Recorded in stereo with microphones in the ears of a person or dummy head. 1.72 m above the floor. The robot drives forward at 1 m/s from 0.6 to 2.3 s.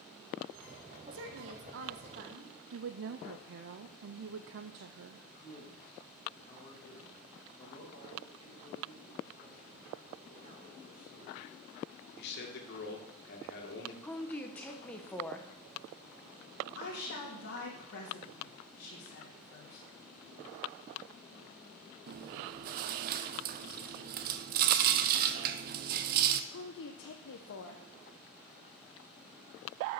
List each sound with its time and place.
1.1 s a woman speaking: 70° right (ahead or behind), 1.6 m; by 2.5 s 50° right (ahead or behind), 1.9 m
2.7 s a woman speaking: 70° right (ahead or behind), 0.7 m
5.2 s a man speaking: 35° left (ahead or behind), 2.5 m
12.2 s a man speaking: 60° left (ahead or behind), 2.5 m
14.0 s a woman speaking: 5° left (ahead or behind), 1.1 m
16.8 s a woman speaking: 50° left (ahead or behind), 3 m
22.1 s chewing: 50° right (ahead or behind), 0.7 m
26.5 s a woman speaking: 60° left (ahead or behind), 1.0 m